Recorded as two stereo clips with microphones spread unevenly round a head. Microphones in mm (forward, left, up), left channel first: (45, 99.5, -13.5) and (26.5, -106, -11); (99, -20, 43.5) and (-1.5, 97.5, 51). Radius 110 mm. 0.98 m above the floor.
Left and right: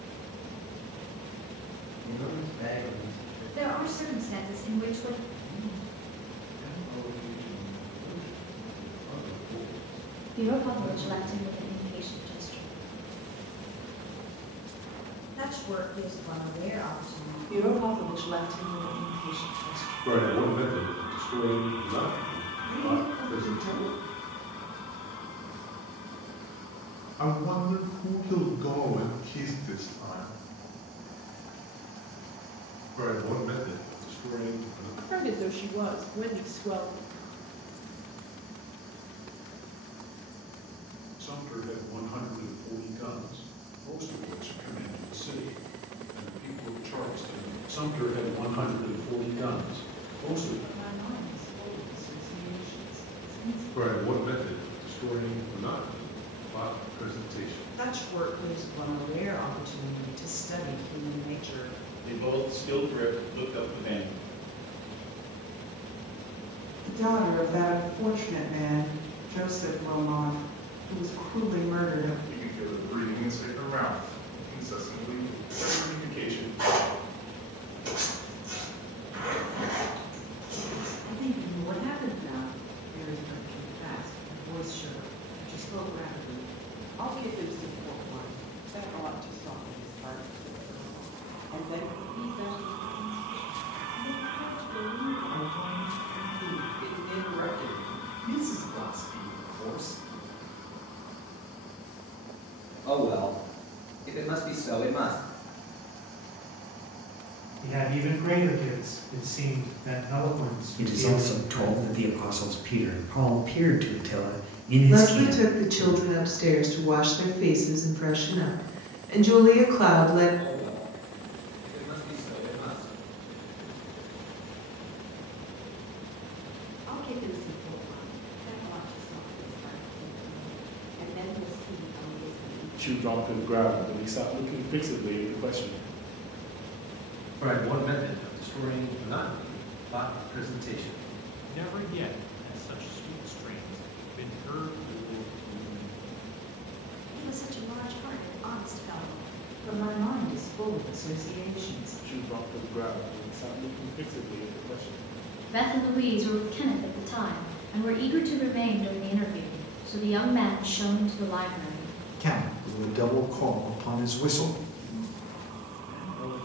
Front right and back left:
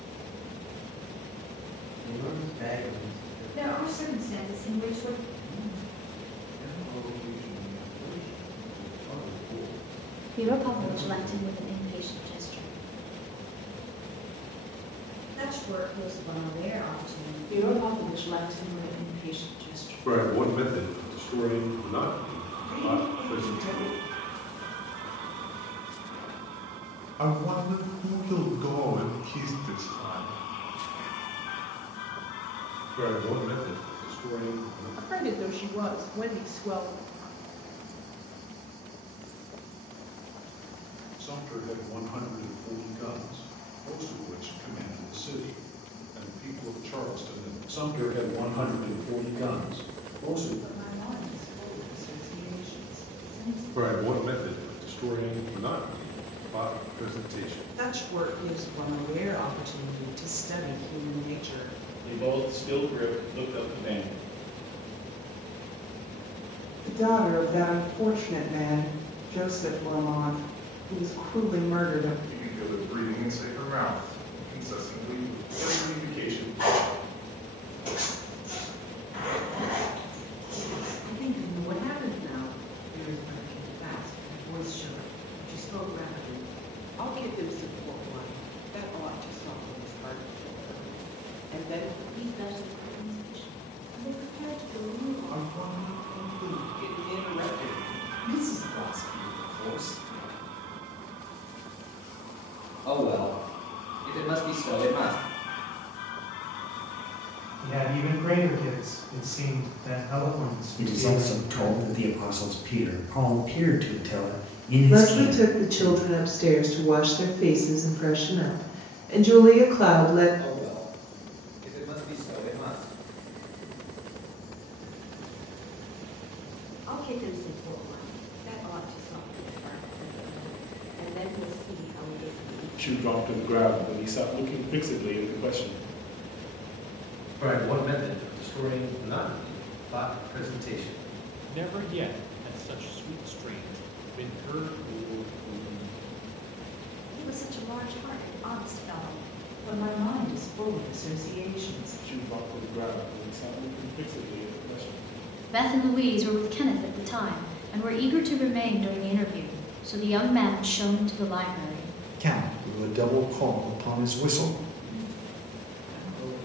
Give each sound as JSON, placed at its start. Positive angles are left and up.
{"t": 2.0, "sound": "a man speaking", "azimuth_deg": -120, "distance_m": 1.0}
{"t": 3.5, "sound": "a woman speaking", "azimuth_deg": -85, "distance_m": 0.6}
{"t": 5.3, "sound": "a man speaking", "azimuth_deg": -105, "distance_m": 1.8}
{"t": 10.4, "sound": "a woman speaking", "azimuth_deg": -165, "distance_m": 0.6}
{"t": 15.4, "sound": "a woman speaking", "azimuth_deg": 140, "distance_m": 1.0}
{"t": 17.5, "sound": "a woman speaking", "azimuth_deg": -5, "distance_m": 1.3}
{"t": 20.1, "sound": "a man speaking", "azimuth_deg": -35, "distance_m": 1.0}
{"t": 22.7, "sound": "a woman speaking", "azimuth_deg": -95, "distance_m": 1.9}
{"t": 27.2, "sound": "a man speaking", "azimuth_deg": 95, "distance_m": 0.8}
{"t": 33.0, "sound": "a man speaking", "azimuth_deg": -80, "distance_m": 1.8}
{"t": 35.0, "sound": "a woman speaking", "azimuth_deg": -145, "distance_m": 0.5}
{"t": 41.2, "sound": "a man speaking", "azimuth_deg": -135, "distance_m": 1.5}
{"t": 47.7, "sound": "a man speaking", "azimuth_deg": -155, "distance_m": 1.6}
{"t": 50.6, "sound": "a woman speaking", "azimuth_deg": -135, "distance_m": 1.6}
{"t": 53.8, "sound": "a man speaking", "azimuth_deg": 130, "distance_m": 0.6}
{"t": 57.8, "sound": "a woman speaking", "azimuth_deg": 125, "distance_m": 0.8}
{"t": 62.0, "sound": "a man speaking", "azimuth_deg": -105, "distance_m": 1.9}
{"t": 66.8, "sound": "a woman speaking", "azimuth_deg": -115, "distance_m": 1.7}
{"t": 72.3, "sound": "a man speaking", "azimuth_deg": -155, "distance_m": 1.3}
{"t": 75.5, "sound": "a zipper", "azimuth_deg": -105, "distance_m": 1.8}
{"t": 81.0, "sound": "a woman speaking", "azimuth_deg": -60, "distance_m": 1.5}
{"t": 87.0, "sound": "a woman speaking", "azimuth_deg": -35, "distance_m": 0.9}
{"t": 92.0, "sound": "a woman speaking", "azimuth_deg": -140, "distance_m": 0.9}
{"t": 95.3, "sound": "a man speaking", "azimuth_deg": -170, "distance_m": 0.9}
{"t": 96.8, "sound": "a man speaking", "azimuth_deg": -60, "distance_m": 1.5}
{"t": 98.2, "sound": "a man speaking", "azimuth_deg": -175, "distance_m": 1.2}
{"t": 102.8, "sound": "a man speaking", "azimuth_deg": 10, "distance_m": 1.1}
{"t": 107.6, "sound": "a man speaking", "azimuth_deg": -135, "distance_m": 1.7}
{"t": 110.8, "sound": "a man speaking", "azimuth_deg": -100, "distance_m": 0.9}
{"t": 114.9, "sound": "a woman speaking", "azimuth_deg": -105, "distance_m": 1.4}
{"t": 120.4, "sound": "a man speaking", "azimuth_deg": -100, "distance_m": 1.8}
{"t": 126.9, "sound": "a woman speaking", "azimuth_deg": -65, "distance_m": 1.2}
{"t": 132.8, "sound": "a man speaking", "azimuth_deg": -20, "distance_m": 0.8}
{"t": 137.4, "sound": "a man speaking", "azimuth_deg": -45, "distance_m": 1.4}
{"t": 141.5, "sound": "a man speaking", "azimuth_deg": 80, "distance_m": 0.5}
{"t": 147.2, "sound": "a woman speaking", "azimuth_deg": -75, "distance_m": 0.7}
{"t": 149.7, "sound": "a woman speaking", "azimuth_deg": -10, "distance_m": 1.2}
{"t": 152.0, "sound": "a man speaking", "azimuth_deg": 5, "distance_m": 1.1}
{"t": 155.5, "sound": "a woman speaking", "azimuth_deg": 25, "distance_m": 0.6}
{"t": 162.2, "sound": "a man speaking", "azimuth_deg": 100, "distance_m": 0.7}
{"t": 164.7, "sound": "a man speaking", "azimuth_deg": 105, "distance_m": 1.0}